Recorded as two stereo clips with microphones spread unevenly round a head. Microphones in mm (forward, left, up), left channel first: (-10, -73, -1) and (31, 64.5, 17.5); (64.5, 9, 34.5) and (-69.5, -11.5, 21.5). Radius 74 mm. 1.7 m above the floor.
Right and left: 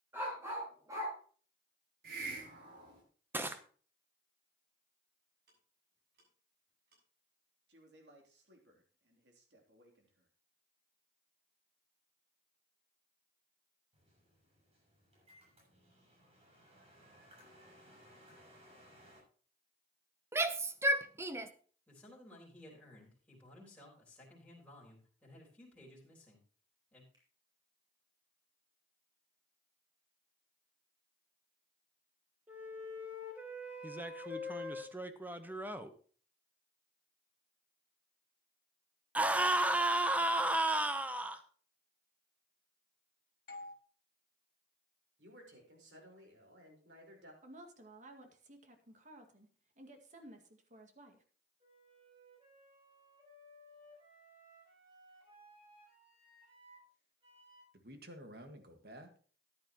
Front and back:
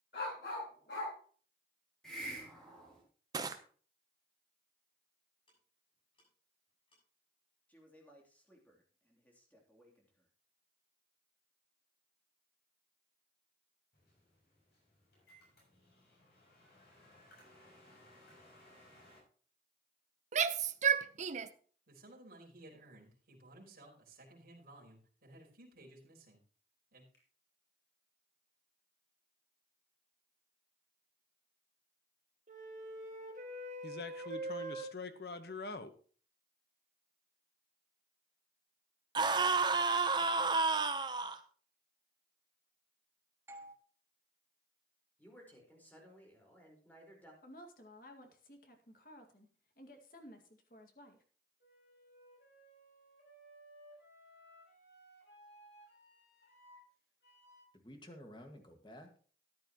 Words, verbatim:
She was a light sleeper, and his step awakened her. Mister Penis! With some of the money he had earned, he bought himself a second-hand volume that had a few pages missing, and... He's actually trying to strike Roger out. Ah! You were taken suddenly ill, and neither Duff... Or most of all, I want to see Captain Carlton and get some message for his wife. Should we turn around and go back?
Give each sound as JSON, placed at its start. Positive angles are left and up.
{"t": 0.1, "sound": "a dog barking", "azimuth_deg": 0, "distance_m": 9.0}
{"t": 2.0, "sound": "a hiss", "azimuth_deg": 95, "distance_m": 4.5}
{"t": 3.3, "sound": "crushing", "azimuth_deg": 130, "distance_m": 0.8}
{"t": 5.5, "sound": "ticking", "azimuth_deg": 60, "distance_m": 6.5}
{"t": 7.7, "sound": "a man speaking", "azimuth_deg": 90, "distance_m": 3.0}
{"t": 13.9, "sound": "a microwave", "azimuth_deg": 25, "distance_m": 7.0}
{"t": 20.3, "sound": "a shout", "azimuth_deg": 145, "distance_m": 0.8}
{"t": 21.9, "sound": "a man speaking", "azimuth_deg": 170, "distance_m": 4.0}
{"t": 27.1, "sound": "a finger snap", "azimuth_deg": 10, "distance_m": 5.0}
{"t": 32.5, "sound": "a flute", "azimuth_deg": 150, "distance_m": 3.5}
{"t": 33.8, "sound": "a man speaking", "azimuth_deg": -5, "distance_m": 1.2}
{"t": 39.1, "sound": "a scream", "azimuth_deg": 140, "distance_m": 0.7}
{"t": 43.5, "sound": "a doorbell", "azimuth_deg": -100, "distance_m": 1.6}
{"t": 45.2, "sound": "a man speaking", "azimuth_deg": 85, "distance_m": 4.5}
{"t": 47.4, "sound": "a woman speaking", "azimuth_deg": 35, "distance_m": 2.0}
{"t": 51.6, "sound": "a flute", "azimuth_deg": 20, "distance_m": 7.5}
{"t": 57.7, "sound": "a man speaking", "azimuth_deg": 65, "distance_m": 1.7}